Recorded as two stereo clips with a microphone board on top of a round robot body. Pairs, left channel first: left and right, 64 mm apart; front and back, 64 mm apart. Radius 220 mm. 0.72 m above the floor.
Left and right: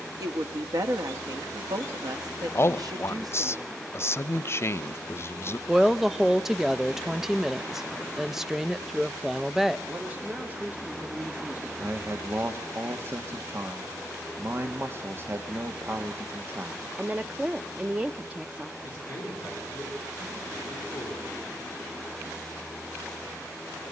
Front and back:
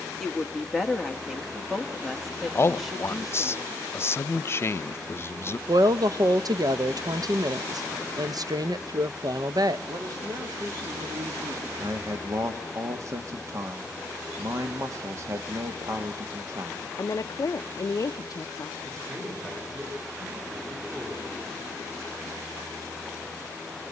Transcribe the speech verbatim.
It would be better, I think, for both of us that we All at should meet once, there. a sudden change was Boil the whole together twenty minutes, then strain it through a flannel bag. What is your assertion for the reason? I had lost all sense of time. My muscles had no power to contract. And then a clearing in the ankle-joint muscles.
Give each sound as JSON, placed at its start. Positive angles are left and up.
{"t": 0.2, "sound": "a woman speaking", "azimuth_deg": -95, "distance_m": 1.7}
{"t": 2.5, "sound": "a man speaking", "azimuth_deg": 45, "distance_m": 0.8}
{"t": 5.7, "sound": "a woman speaking", "azimuth_deg": -175, "distance_m": 0.7}
{"t": 9.9, "sound": "a man speaking", "azimuth_deg": -155, "distance_m": 2.5}
{"t": 11.8, "sound": "a man speaking", "azimuth_deg": -140, "distance_m": 1.5}
{"t": 17.0, "sound": "a woman speaking", "azimuth_deg": -25, "distance_m": 0.6}
{"t": 18.8, "sound": "a man speaking", "azimuth_deg": 145, "distance_m": 8.0}